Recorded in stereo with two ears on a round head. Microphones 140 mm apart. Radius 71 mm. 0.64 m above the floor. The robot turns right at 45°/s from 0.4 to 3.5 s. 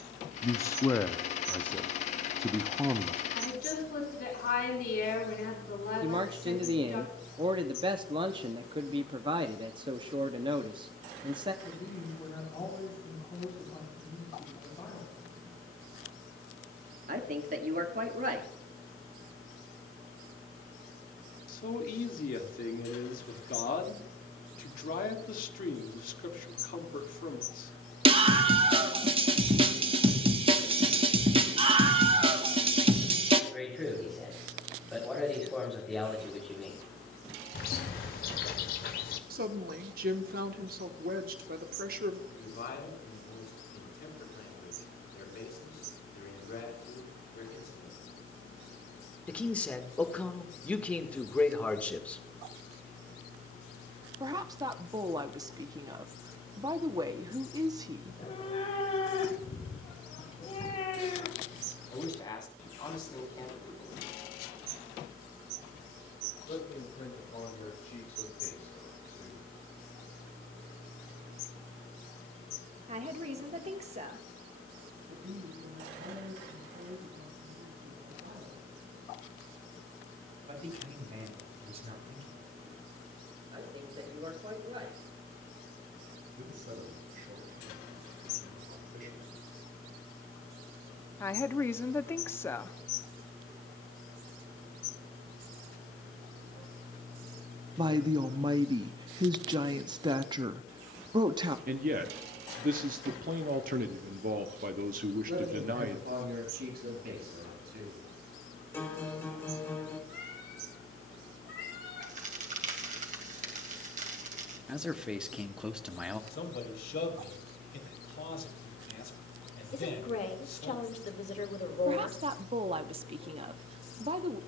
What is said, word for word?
You swear, I said, to be harmless. I just lifted it high in the air and added the He lever, marched into the inn, up. ordered the best luncheon that could be provided at so short a notice, and set. These were not always imposed upon communities by violence. I think that you are quite right. So easy a thing it is with God to dry up the streams of scriptural comfort from us. Very true, he said. But what are these forms of theology which you mean? Suddenly, Jim found himself wedged by the pressure of reviled and most intemperate language, their baseness, their ingratitude, their insolence. The king said, "O'Connell, you came through great hardships." Perhaps that bull I was speaking of. By the way, who is he? I wish to ask you honestly and candidly. Let me imprint upon your cheeks a face, I had reason to think so. But these were not always imposed upon communities by violence. A decaying man who is not thinking. I think that you are quite right. With a set of short trousers that came up like fishermen. I had reason to think so. By the Almighty, his giant stature. Rotap. And yet, this is the plain alternative involved by those who wish Let to deny it. Upon your cheeks a face, too. As her face came close to my elbow, somebody shoved me in the closet, he gasped. And Is then it Gray? Challenged the visitor with a roar. Perhaps that bull I was speaking of. By the way.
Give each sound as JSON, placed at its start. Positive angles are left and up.
{"t": 0.4, "sound": "a man speaking", "side_deg": 20, "distance_m": 0.5}
{"t": 3.4, "sound": "a woman speaking", "side_deg": 75, "distance_m": 5.5}
{"t": 6.0, "sound": "a man speaking", "side_deg": -30, "distance_m": 0.7}
{"t": 11.6, "sound": "a woman speaking", "side_deg": 30, "distance_m": 4.0}
{"t": 17.1, "sound": "a woman speaking", "side_deg": -55, "distance_m": 1.8}
{"t": 21.5, "sound": "a man speaking", "side_deg": 55, "distance_m": 1.9}
{"t": 28.1, "sound": "a scream", "side_deg": -35, "distance_m": 1.2}
{"t": 33.5, "sound": "a man speaking", "side_deg": 0, "distance_m": 3.5}
{"t": 37.5, "sound": "a bird", "side_deg": 60, "distance_m": 1.3}
{"t": 39.3, "sound": "a woman speaking", "side_deg": -65, "distance_m": 1.4}
{"t": 42.3, "sound": "a man speaking", "side_deg": 70, "distance_m": 6.5}
{"t": 49.3, "sound": "a man speaking", "side_deg": 10, "distance_m": 1.7}
{"t": 54.2, "sound": "a woman speaking", "side_deg": -25, "distance_m": 0.9}
{"t": 58.0, "sound": "a cat meowing", "side_deg": 45, "distance_m": 4.0}
{"t": 61.9, "sound": "a man speaking", "side_deg": 25, "distance_m": 6.5}
{"t": 66.5, "sound": "a man speaking", "side_deg": 45, "distance_m": 4.0}
{"t": 72.9, "sound": "a woman speaking", "side_deg": -40, "distance_m": 1.7}
{"t": 75.1, "sound": "a woman speaking", "side_deg": -85, "distance_m": 10.0}
{"t": 80.5, "sound": "a man speaking", "side_deg": -40, "distance_m": 4.0}
{"t": 83.5, "sound": "a woman speaking", "side_deg": -30, "distance_m": 4.0}
{"t": 86.3, "sound": "a man speaking", "side_deg": -55, "distance_m": 5.0}
{"t": 91.2, "sound": "a woman speaking", "side_deg": 15, "distance_m": 0.7}
{"t": 97.8, "sound": "a woman speaking", "side_deg": -30, "distance_m": 0.6}
{"t": 101.7, "sound": "a man speaking", "side_deg": -55, "distance_m": 0.9}
{"t": 105.3, "sound": "a man speaking", "side_deg": -75, "distance_m": 7.0}
{"t": 108.7, "sound": "a guitar", "side_deg": 15, "distance_m": 3.5}
{"t": 110.1, "sound": "a cat meowing", "side_deg": 65, "distance_m": 5.0}
{"t": 112.0, "sound": "a crack", "side_deg": -55, "distance_m": 2.5}
{"t": 114.7, "sound": "a man speaking", "side_deg": -5, "distance_m": 0.9}
{"t": 116.3, "sound": "a man speaking", "side_deg": 75, "distance_m": 5.0}
{"t": 119.7, "sound": "a woman speaking", "side_deg": 50, "distance_m": 2.0}
{"t": 121.8, "sound": "a woman speaking", "side_deg": -35, "distance_m": 0.7}